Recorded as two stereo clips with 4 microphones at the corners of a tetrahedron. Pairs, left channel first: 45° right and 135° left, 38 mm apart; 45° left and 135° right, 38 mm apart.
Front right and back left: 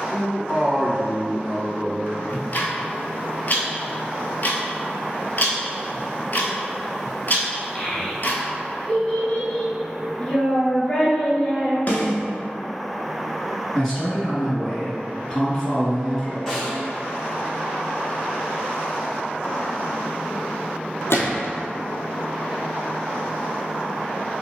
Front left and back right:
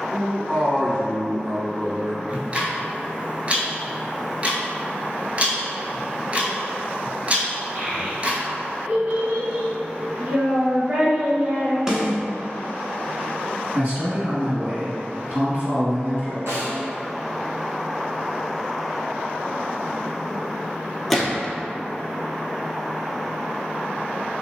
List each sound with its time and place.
0.1 s a man speaking: 145° left, 1.2 m
2.3 s ticking: 80° right, 0.7 m
7.8 s a child speaking: 110° right, 1.2 m
11.9 s a snare drum: 65° right, 0.8 m
13.7 s a man speaking: 130° right, 1.8 m
16.5 s a snare drum: 125° right, 1.5 m
21.1 s a gunshot: 40° right, 0.7 m